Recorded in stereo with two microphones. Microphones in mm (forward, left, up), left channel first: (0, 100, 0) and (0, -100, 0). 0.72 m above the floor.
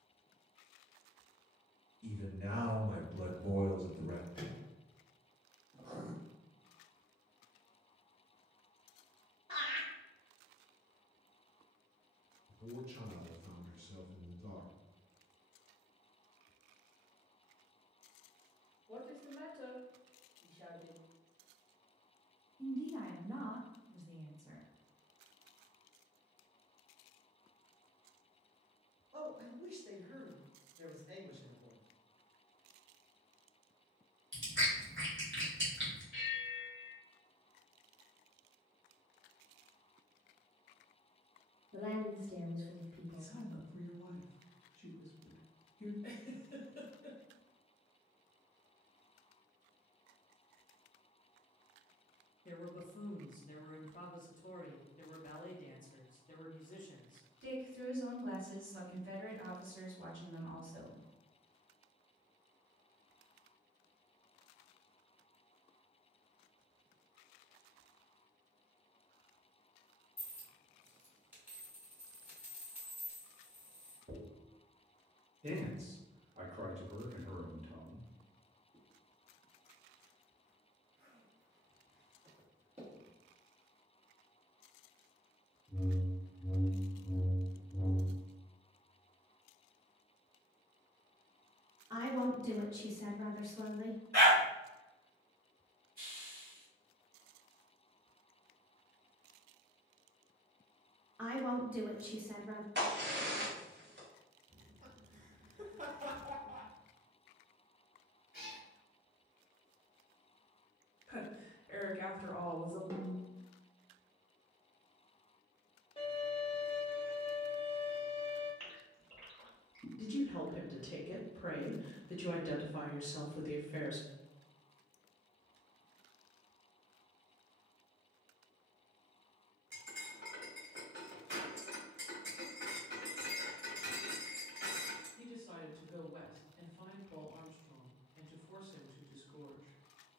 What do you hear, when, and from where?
2.0 s a man speaking: 35° right (ahead or behind), 1.0 m
4.3 s a microwave: 20° left (ahead or behind), 0.7 m
5.7 s writing: 20° right (ahead or behind), 1.0 m
9.5 s laughter: 25° right (ahead or behind), 1.2 m
12.5 s a man speaking: 50° right (ahead or behind), 1.8 m
18.9 s a woman speaking: 5° right (ahead or behind), 1.4 m
22.6 s a woman speaking: 15° right (ahead or behind), 0.7 m
29.1 s a man speaking: 30° right (ahead or behind), 1.1 m
34.3 s chewing: 65° right (ahead or behind), 1.0 m
36.1 s a bell: 65° right (ahead or behind), 1.6 m
41.7 s a woman speaking: 40° right (ahead or behind), 1.4 m
43.1 s a woman speaking: 35° left (ahead or behind), 0.9 m
46.0 s a giggle: 45° left (ahead or behind), 0.8 m
52.5 s a man speaking: 40° left (ahead or behind), 0.5 m
57.4 s a woman speaking: 65° right (ahead or behind), 1.3 m
70.2 s a dropped coin: 5° right (ahead or behind), 1.2 m
74.1 s a dropped coin: 65° right (ahead or behind), 1.3 m
75.4 s a man speaking: 30° right (ahead or behind), 1.0 m
78.7 s a zipper: 30° right (ahead or behind), 1.1 m
85.7 s a whoosh: 10° left (ahead or behind), 0.6 m
91.9 s a woman speaking: 15° right (ahead or behind), 1.2 m
94.1 s a dog barking: 50° right (ahead or behind), 1.1 m
96.0 s a hiss: 45° right (ahead or behind), 1.2 m
101.2 s a woman speaking: 5° right (ahead or behind), 0.7 m
102.8 s a crack: 55° right (ahead or behind), 0.9 m
104.5 s laughter: 35° right (ahead or behind), 0.7 m
108.3 s a cat meowing: 70° right (ahead or behind), 1.6 m
111.1 s a woman speaking: 35° left (ahead or behind), 0.7 m
112.9 s a snare drum: 15° right (ahead or behind), 0.5 m
116.0 s a violin: 25° left (ahead or behind), 0.7 m
118.6 s a gasp: 5° left (ahead or behind), 1.4 m
120.0 s a woman speaking: 35° left (ahead or behind), 0.6 m
129.7 s cutlery clinking: 60° right (ahead or behind), 1.6 m
135.2 s a woman speaking: 45° right (ahead or behind), 1.5 m